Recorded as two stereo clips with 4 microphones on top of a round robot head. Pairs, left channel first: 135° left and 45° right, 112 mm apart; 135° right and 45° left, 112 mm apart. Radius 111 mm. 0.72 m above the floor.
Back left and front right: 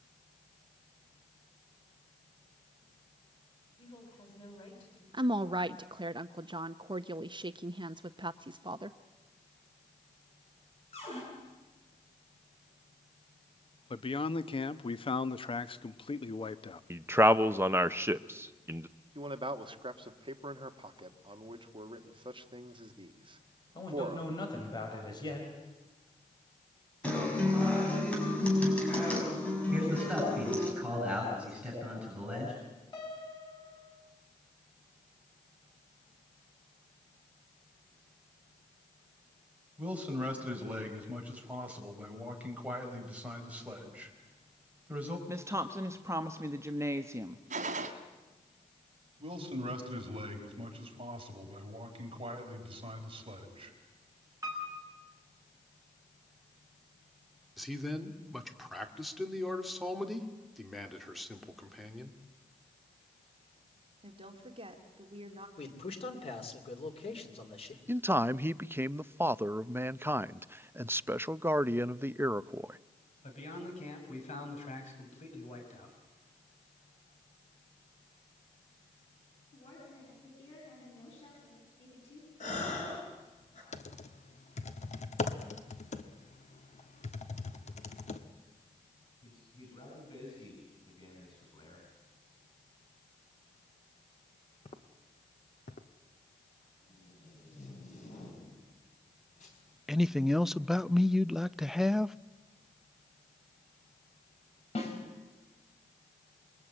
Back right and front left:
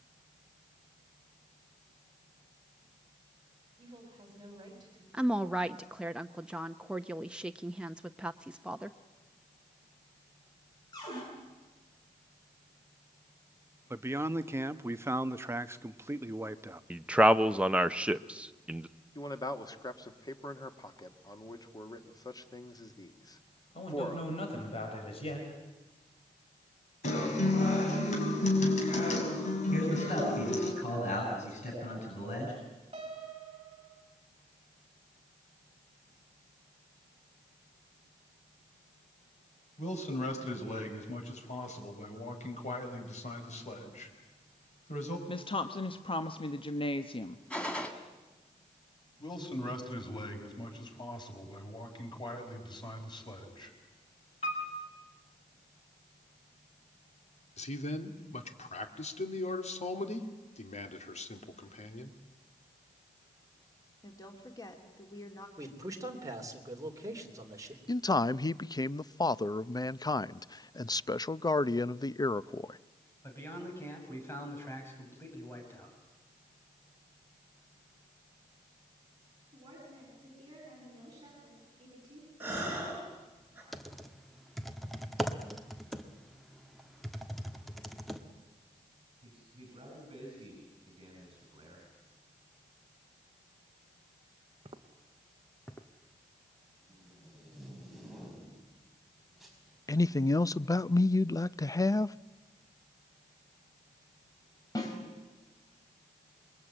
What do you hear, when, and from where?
3.8 s a woman speaking: 95° left, 6.5 m
5.1 s a woman speaking: 35° right, 0.8 m
10.9 s a cupboard door: 170° left, 10 m
13.9 s a man speaking: 110° left, 1.0 m
16.9 s a man speaking: 20° right, 0.7 m
19.1 s a man speaking: 85° right, 1.7 m
23.8 s a man speaking: 170° right, 4.5 m
27.0 s a guitar: 145° right, 5.5 m
29.7 s a man speaking: 125° right, 8 m
32.9 s a piano: 85° left, 4 m
39.8 s a man speaking: 120° right, 5 m
45.3 s a woman speaking: 105° right, 1.0 m
47.5 s a gunshot: 55° right, 1.7 m
49.2 s a man speaking: 85° right, 4.5 m
54.4 s a piano: 105° right, 5.5 m
57.6 s a man speaking: 135° right, 2.5 m
64.0 s a woman speaking: 80° right, 2.5 m
65.6 s a man speaking: 105° left, 3 m
67.9 s a man speaking: 105° right, 0.6 m
73.2 s a man speaking: 155° left, 6 m
79.5 s a woman speaking: 100° left, 7.5 m
82.4 s a gasp: 115° left, 7.5 m
83.7 s typing on a keyboard: 135° left, 1.5 m
89.2 s a man speaking: 90° left, 6.5 m
94.7 s footsteps: 95° left, 1.8 m; by 95.9 s 150° left, 1.7 m
96.9 s tape being pulled: 135° left, 5.5 m
99.9 s a man speaking: 125° right, 0.5 m
104.8 s a snare drum: 165° left, 5 m